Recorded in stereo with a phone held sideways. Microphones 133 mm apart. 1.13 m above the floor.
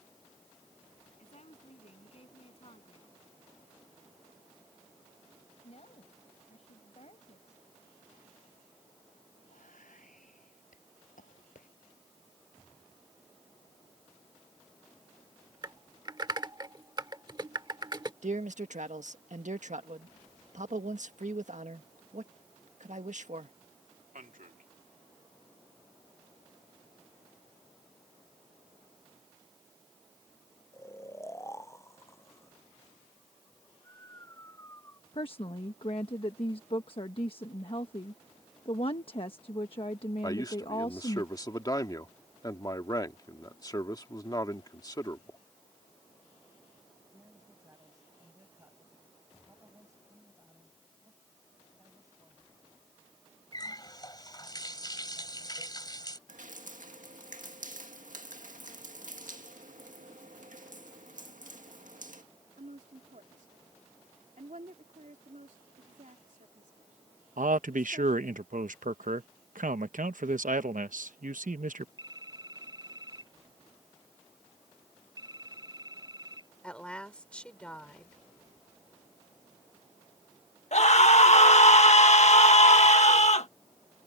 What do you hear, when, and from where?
1.2 s a woman speaking: 55° left (ahead or behind); by 3.2 s 40° left (ahead or behind)
5.6 s a woman speaking: 55° left (ahead or behind)
9.4 s whispering: 75° left (ahead or behind)
15.6 s typing on a keyboard: 30° right (ahead or behind)
18.2 s a man speaking: 65° right (ahead or behind)
24.1 s a man speaking: 85° right
30.7 s snoring: 20° left (ahead or behind)
35.1 s a woman speaking: 45° left (ahead or behind)
40.2 s a man speaking: 30° left (ahead or behind)
47.1 s a man speaking: 25° right (ahead or behind)
53.5 s a running tap: 30° left (ahead or behind)
56.3 s dripping: 75° right (ahead or behind)
62.6 s a woman speaking: 75° right (ahead or behind)
67.4 s a man speaking: 80° right
72.0 s a phone ringing: 30° right (ahead or behind)
76.6 s a woman speaking: 10° left (ahead or behind)
80.7 s a scream: 55° left (ahead or behind)